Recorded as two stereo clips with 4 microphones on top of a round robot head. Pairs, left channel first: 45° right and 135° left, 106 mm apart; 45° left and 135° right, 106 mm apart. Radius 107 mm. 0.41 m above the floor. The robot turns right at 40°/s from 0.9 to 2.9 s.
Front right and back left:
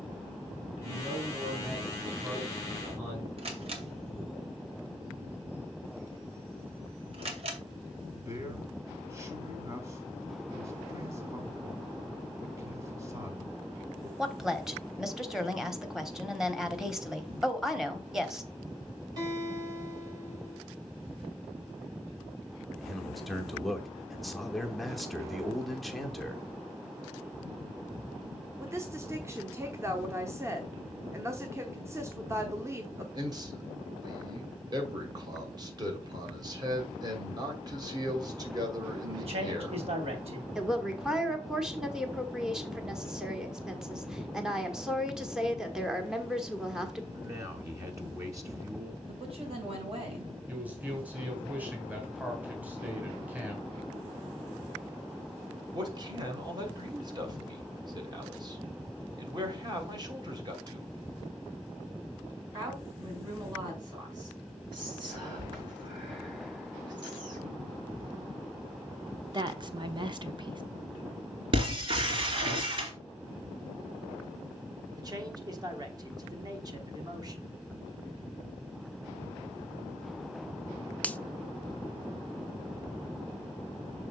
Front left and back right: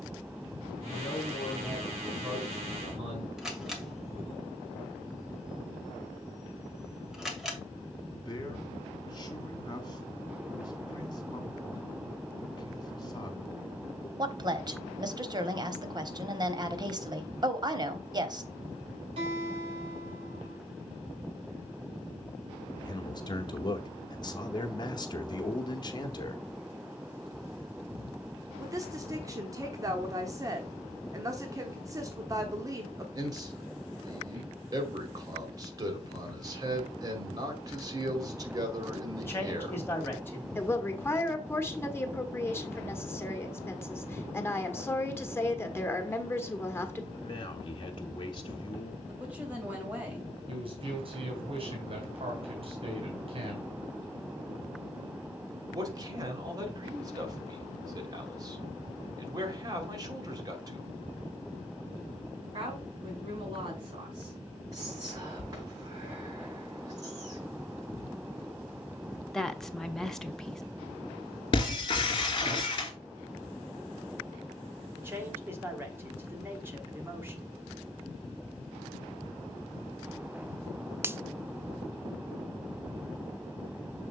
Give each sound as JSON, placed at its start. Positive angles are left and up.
{"t": 0.8, "sound": "a man speaking", "azimuth_deg": 115, "distance_m": 4.5}
{"t": 3.4, "sound": "a camera shutter", "azimuth_deg": 145, "distance_m": 2.0}
{"t": 8.1, "sound": "a man speaking", "azimuth_deg": 80, "distance_m": 2.0}
{"t": 14.2, "sound": "a woman speaking", "azimuth_deg": -145, "distance_m": 1.3}
{"t": 19.2, "sound": "a guitar", "azimuth_deg": -170, "distance_m": 4.0}
{"t": 22.8, "sound": "a man speaking", "azimuth_deg": 40, "distance_m": 1.0}
{"t": 28.6, "sound": "a woman speaking", "azimuth_deg": -175, "distance_m": 1.0}
{"t": 33.1, "sound": "a man speaking", "azimuth_deg": 175, "distance_m": 2.0}
{"t": 39.2, "sound": "a man speaking", "azimuth_deg": 115, "distance_m": 2.5}
{"t": 40.5, "sound": "a woman speaking", "azimuth_deg": 60, "distance_m": 1.4}
{"t": 47.1, "sound": "a man speaking", "azimuth_deg": 80, "distance_m": 1.1}
{"t": 49.1, "sound": "a woman speaking", "azimuth_deg": 150, "distance_m": 3.0}
{"t": 50.5, "sound": "a man speaking", "azimuth_deg": -155, "distance_m": 1.7}
{"t": 55.7, "sound": "a man speaking", "azimuth_deg": 175, "distance_m": 2.0}
{"t": 62.5, "sound": "a woman speaking", "azimuth_deg": -175, "distance_m": 4.0}
{"t": 64.7, "sound": "whispering", "azimuth_deg": 175, "distance_m": 5.5}
{"t": 69.3, "sound": "a woman speaking", "azimuth_deg": 130, "distance_m": 1.0}
{"t": 71.5, "sound": "breaking glass", "azimuth_deg": 95, "distance_m": 2.5}
{"t": 75.0, "sound": "a man speaking", "azimuth_deg": 165, "distance_m": 1.6}
{"t": 81.0, "sound": "a finger snap", "azimuth_deg": -105, "distance_m": 0.6}